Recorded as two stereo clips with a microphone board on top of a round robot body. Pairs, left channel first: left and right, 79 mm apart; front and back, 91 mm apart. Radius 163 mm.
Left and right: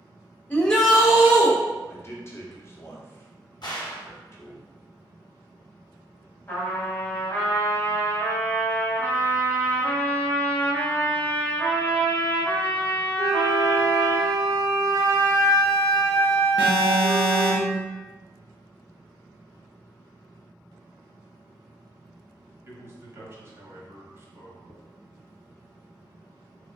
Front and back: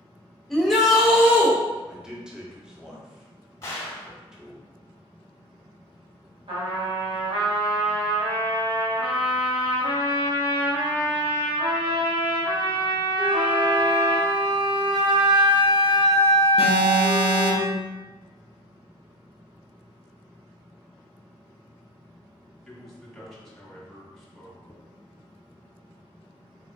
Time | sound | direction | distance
0.5 | a shout | 85° left | 1.3 m
1.9 | a man speaking | 105° left | 1.0 m
3.6 | a gunshot | 55° left | 0.8 m
6.5 | a trumpet | 155° left | 1.2 m
13.2 | a flute | 140° right | 0.5 m
16.6 | an alarm | 165° right | 1.4 m
22.6 | a man speaking | 85° right | 1.5 m
24.7 | a dropped coin | 35° left | 1.0 m